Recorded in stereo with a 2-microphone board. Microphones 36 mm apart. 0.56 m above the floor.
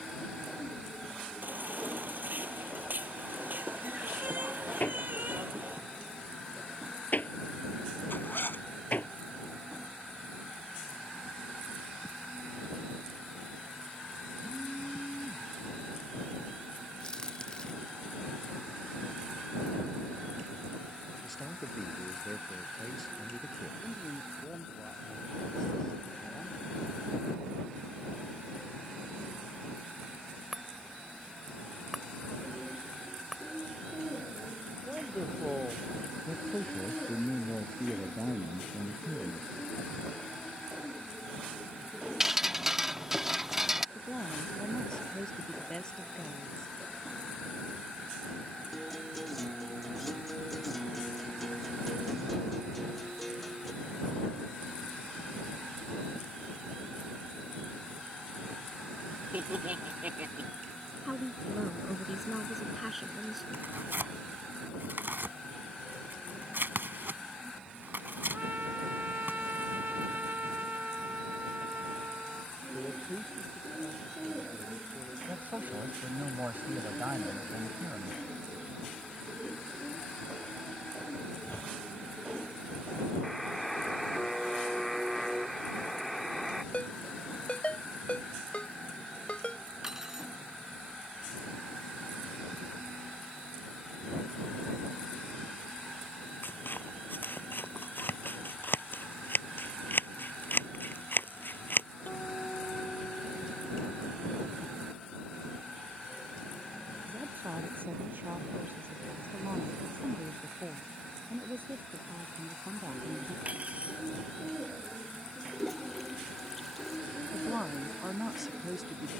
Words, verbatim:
The beaver is therefore placed under the kit. Indians wonder what wonderful. At Coco, the new more feel of diamonds than the killers. The blind are not supposed to be the best of guides. How we glow over these novels of passion and mystery. The Coco's can no more feel a diamond than a pyramid. Seven sharp horses against the line some days before, and it was this that caused him to come back in the picture. The blind are not supposed to be the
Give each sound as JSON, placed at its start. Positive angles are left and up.
{"t": 1.4, "sound": "a baby crying", "side_deg": -60}
{"t": 4.8, "sound": "hammering", "side_deg": 50}
{"t": 8.1, "sound": "a zipper", "side_deg": 80}
{"t": 14.4, "sound": "a phone buzzing", "side_deg": 50}
{"t": 17.0, "sound": "a crack", "side_deg": 25}
{"t": 21.2, "sound": "a man speaking", "side_deg": 5}
{"t": 23.8, "sound": "a man speaking", "side_deg": 20}
{"t": 30.5, "sound": "a chime", "side_deg": -5}
{"t": 34.8, "sound": "a man speaking", "side_deg": -20}
{"t": 36.3, "sound": "a man speaking", "side_deg": 25}
{"t": 42.2, "sound": "dripping", "side_deg": -10}
{"t": 44.0, "sound": "a woman speaking", "side_deg": 25}
{"t": 48.7, "sound": "a guitar", "side_deg": 5}
{"t": 59.3, "sound": "laughter", "side_deg": -50}
{"t": 61.0, "sound": "a woman speaking", "side_deg": -5}
{"t": 63.5, "sound": "tearing paper", "side_deg": -85}
{"t": 68.3, "sound": "a trumpet", "side_deg": -60}
{"t": 72.7, "sound": "a man speaking", "side_deg": 10}
{"t": 75.3, "sound": "a man speaking", "side_deg": -60}
{"t": 81.4, "sound": "a whoosh", "side_deg": 70}
{"t": 83.2, "sound": "a buzzer", "side_deg": 5}
{"t": 86.7, "sound": "a ringtone", "side_deg": 40}
{"t": 89.8, "sound": "cutlery clinking", "side_deg": -15}
{"t": 96.4, "sound": "scissors", "side_deg": 75}
{"t": 102.1, "sound": "a guitar", "side_deg": 50}
{"t": 107.1, "sound": "a woman speaking", "side_deg": -70}
{"t": 113.5, "sound": "cutlery clinking", "side_deg": -40}
{"t": 115.5, "sound": "a toilet flushing", "side_deg": 0}
{"t": 117.3, "sound": "a woman speaking", "side_deg": -5}